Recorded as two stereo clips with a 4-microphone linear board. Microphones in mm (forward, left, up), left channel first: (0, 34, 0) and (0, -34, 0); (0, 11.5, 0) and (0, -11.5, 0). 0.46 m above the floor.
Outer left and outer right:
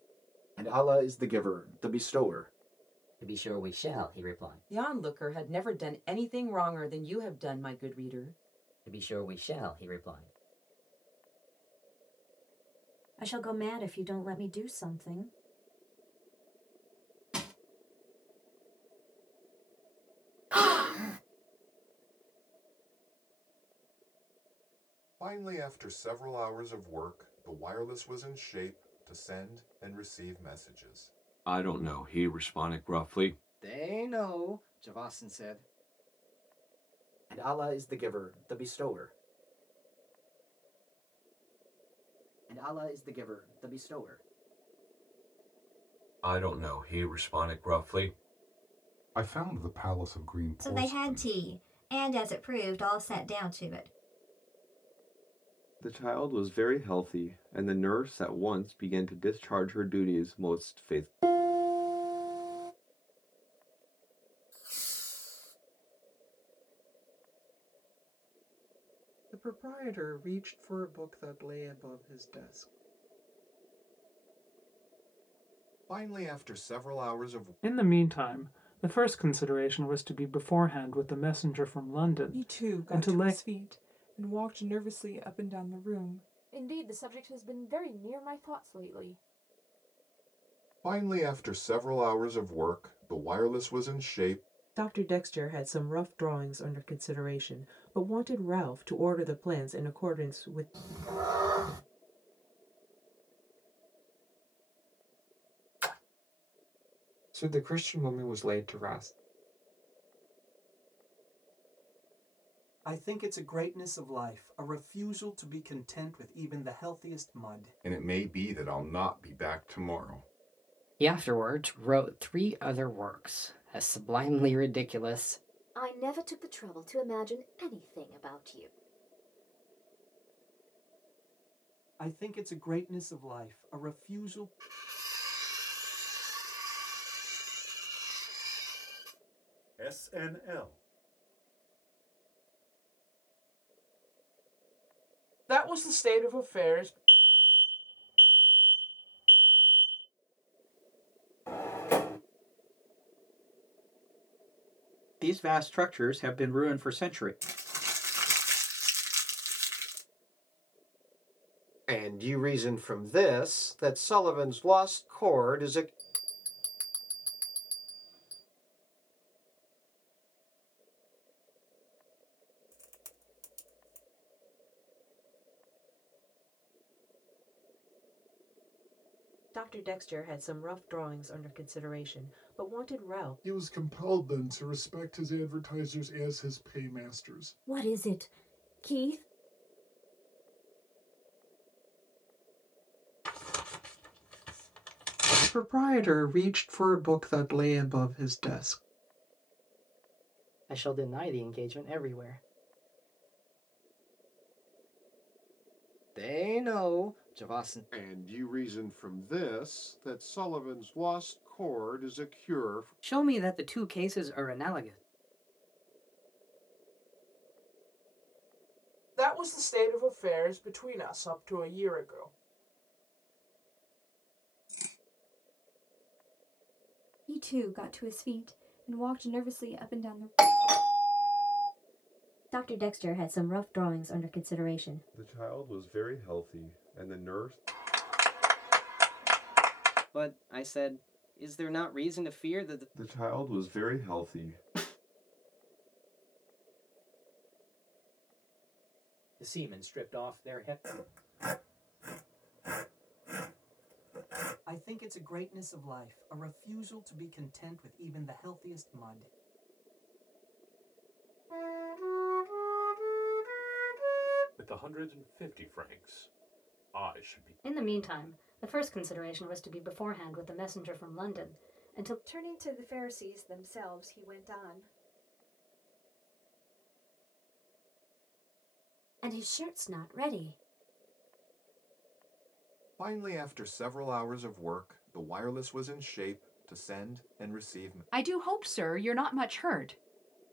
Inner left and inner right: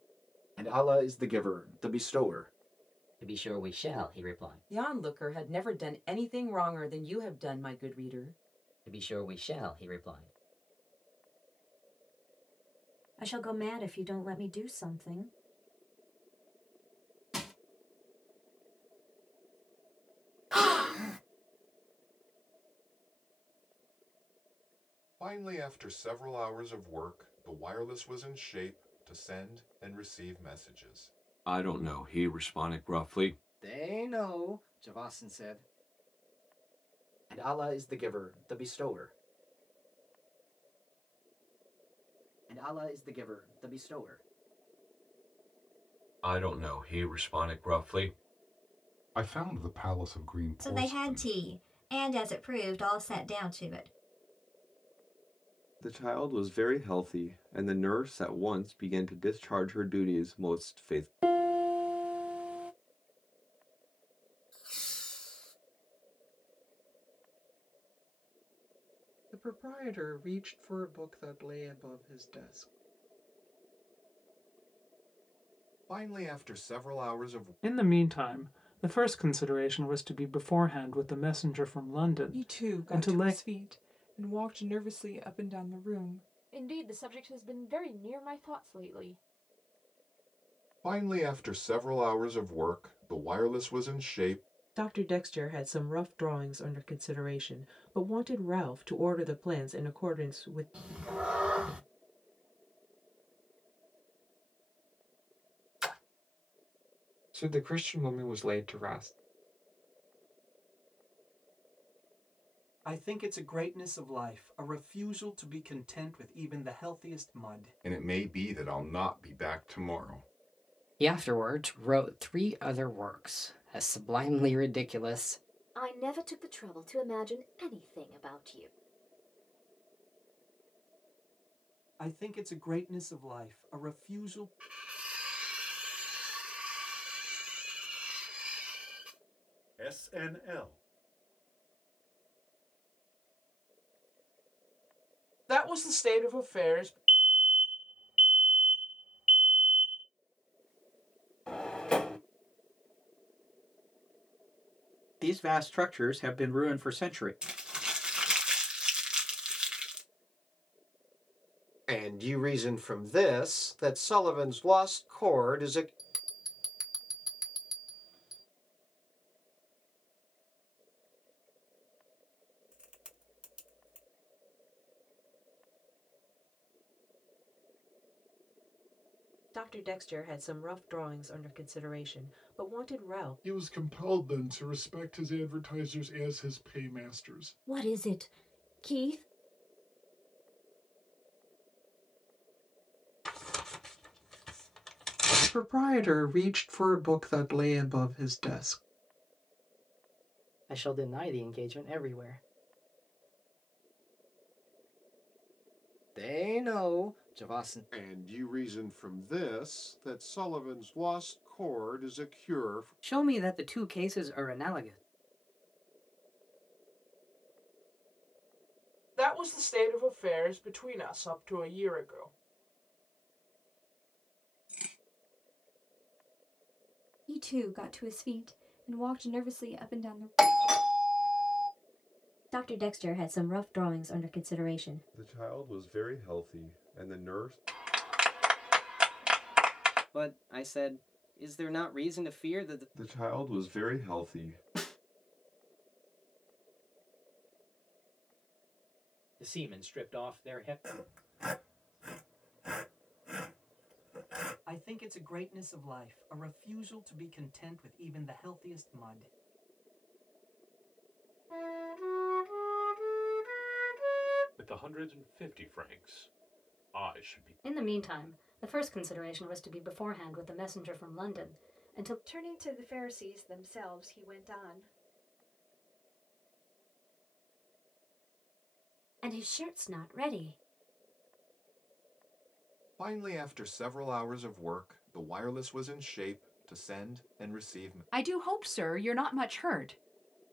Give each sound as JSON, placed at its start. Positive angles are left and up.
{"t": 0.6, "sound": "a man speaking", "side_deg": -30, "distance_m": 1.3}
{"t": 3.2, "sound": "a man speaking", "side_deg": -50, "distance_m": 2.0}
{"t": 4.7, "sound": "a woman speaking", "side_deg": -10, "distance_m": 1.2}
{"t": 8.9, "sound": "a man speaking", "side_deg": 35, "distance_m": 1.0}
{"t": 13.2, "sound": "a woman speaking", "side_deg": -5, "distance_m": 1.3}
{"t": 17.3, "sound": "crushing", "side_deg": -15, "distance_m": 1.0}
{"t": 20.5, "sound": "a gasp", "side_deg": -20, "distance_m": 0.8}
{"t": 25.2, "sound": "a man speaking", "side_deg": -45, "distance_m": 2.0}
{"t": 31.5, "sound": "a man speaking", "side_deg": 20, "distance_m": 0.7}
{"t": 33.6, "sound": "a man speaking", "side_deg": -10, "distance_m": 1.2}
{"t": 37.3, "sound": "a man speaking", "side_deg": -30, "distance_m": 1.4}
{"t": 42.5, "sound": "a man speaking", "side_deg": -30, "distance_m": 1.2}
{"t": 46.2, "sound": "a man speaking", "side_deg": -45, "distance_m": 2.0}
{"t": 49.1, "sound": "a man speaking", "side_deg": -45, "distance_m": 1.9}
{"t": 50.6, "sound": "a woman speaking", "side_deg": 20, "distance_m": 1.4}
{"t": 55.8, "sound": "a man speaking", "side_deg": 20, "distance_m": 0.7}
{"t": 61.2, "sound": "a piano", "side_deg": -75, "distance_m": 0.5}
{"t": 64.5, "sound": "laughter", "side_deg": 30, "distance_m": 1.3}
{"t": 69.3, "sound": "a woman speaking", "side_deg": -40, "distance_m": 1.6}
{"t": 75.9, "sound": "a man speaking", "side_deg": 0, "distance_m": 1.1}
{"t": 77.6, "sound": "a woman speaking", "side_deg": 25, "distance_m": 0.8}
{"t": 82.3, "sound": "a woman speaking", "side_deg": -35, "distance_m": 0.9}
{"t": 86.5, "sound": "a woman speaking", "side_deg": -55, "distance_m": 1.6}
{"t": 90.8, "sound": "a man speaking", "side_deg": -35, "distance_m": 1.7}
{"t": 94.8, "sound": "a woman speaking", "side_deg": -40, "distance_m": 1.3}
{"t": 100.7, "sound": "a cat meowing", "side_deg": -70, "distance_m": 1.2}
{"t": 105.8, "sound": "a splash", "side_deg": -30, "distance_m": 0.9}
{"t": 107.3, "sound": "a man speaking", "side_deg": -60, "distance_m": 1.7}
{"t": 112.8, "sound": "a man speaking", "side_deg": -45, "distance_m": 1.8}
{"t": 117.8, "sound": "a man speaking", "side_deg": -30, "distance_m": 1.5}
{"t": 121.0, "sound": "a man speaking", "side_deg": -20, "distance_m": 0.8}
{"t": 125.8, "sound": "a woman speaking", "side_deg": 15, "distance_m": 1.0}
{"t": 132.0, "sound": "a man speaking", "side_deg": 20, "distance_m": 1.4}
{"t": 134.6, "sound": "cutlery clinking", "side_deg": -65, "distance_m": 1.2}
{"t": 139.8, "sound": "a man speaking", "side_deg": -45, "distance_m": 1.8}
{"t": 145.5, "sound": "a woman speaking", "side_deg": -25, "distance_m": 1.1}
{"t": 147.1, "sound": "a fire alarm", "side_deg": -30, "distance_m": 1.9}
{"t": 151.5, "sound": "a drawer", "side_deg": 35, "distance_m": 1.1}
{"t": 155.2, "sound": "a man speaking", "side_deg": -15, "distance_m": 0.9}
{"t": 157.4, "sound": "crumpling", "side_deg": -45, "distance_m": 1.1}
{"t": 161.9, "sound": "a man speaking", "side_deg": -25, "distance_m": 1.1}
{"t": 166.0, "sound": "a bell", "side_deg": -25, "distance_m": 1.5}
{"t": 172.7, "sound": "a crack", "side_deg": -60, "distance_m": 1.6}
{"t": 179.5, "sound": "a woman speaking", "side_deg": -20, "distance_m": 1.5}
{"t": 183.4, "sound": "a man speaking", "side_deg": -60, "distance_m": 1.6}
{"t": 187.7, "sound": "a woman speaking", "side_deg": 35, "distance_m": 0.8}
{"t": 193.2, "sound": "tearing paper", "side_deg": 15, "distance_m": 1.1}
{"t": 195.4, "sound": "a woman speaking", "side_deg": -15, "distance_m": 1.4}
{"t": 200.7, "sound": "a man speaking", "side_deg": -10, "distance_m": 1.1}
{"t": 206.2, "sound": "a man speaking", "side_deg": -10, "distance_m": 0.9}
{"t": 207.9, "sound": "a man speaking", "side_deg": 20, "distance_m": 0.7}
{"t": 213.0, "sound": "a man speaking", "side_deg": 0, "distance_m": 0.8}
{"t": 219.2, "sound": "a woman speaking", "side_deg": -50, "distance_m": 1.9}
{"t": 224.7, "sound": "a crack", "side_deg": -70, "distance_m": 1.7}
{"t": 227.3, "sound": "a woman speaking", "side_deg": -30, "distance_m": 1.4}
{"t": 230.4, "sound": "a doorbell", "side_deg": -15, "distance_m": 1.3}
{"t": 232.5, "sound": "a woman speaking", "side_deg": 25, "distance_m": 1.4}
{"t": 235.1, "sound": "a man speaking", "side_deg": 25, "distance_m": 1.1}
{"t": 237.7, "sound": "a clap", "side_deg": -45, "distance_m": 1.8}
{"t": 240.1, "sound": "a man speaking", "side_deg": 10, "distance_m": 0.7}
{"t": 242.9, "sound": "a man speaking", "side_deg": -25, "distance_m": 1.4}
{"t": 244.8, "sound": "a snare drum", "side_deg": 15, "distance_m": 0.6}
{"t": 249.4, "sound": "a man speaking", "side_deg": -55, "distance_m": 1.5}
{"t": 250.8, "sound": "sawing", "side_deg": -35, "distance_m": 1.4}
{"t": 254.7, "sound": "a man speaking", "side_deg": -60, "distance_m": 2.0}
{"t": 261.5, "sound": "a flute", "side_deg": -50, "distance_m": 2.0}
{"t": 264.6, "sound": "a man speaking", "side_deg": -50, "distance_m": 1.6}
{"t": 267.6, "sound": "a woman speaking", "side_deg": 15, "distance_m": 1.3}
{"t": 272.3, "sound": "a woman speaking", "side_deg": -45, "distance_m": 1.9}
{"t": 279.2, "sound": "a woman speaking", "side_deg": -60, "distance_m": 1.6}
{"t": 283.0, "sound": "a man speaking", "side_deg": -30, "distance_m": 1.0}
{"t": 288.1, "sound": "a woman speaking", "side_deg": -10, "distance_m": 0.7}